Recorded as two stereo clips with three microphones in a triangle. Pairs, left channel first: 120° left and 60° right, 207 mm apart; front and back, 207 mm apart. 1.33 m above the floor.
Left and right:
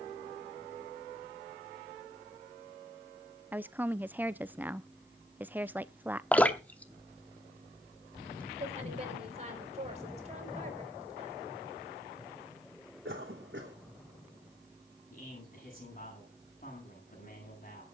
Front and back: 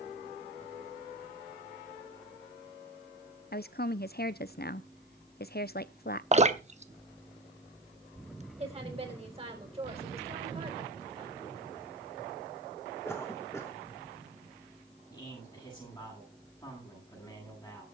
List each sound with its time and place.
3.5 s a woman speaking: 20° left, 0.6 m
6.3 s dripping: 160° right, 0.9 m
8.6 s a woman speaking: 120° right, 5 m
13.1 s a cough: 85° right, 3 m
15.1 s a man speaking: 70° left, 9 m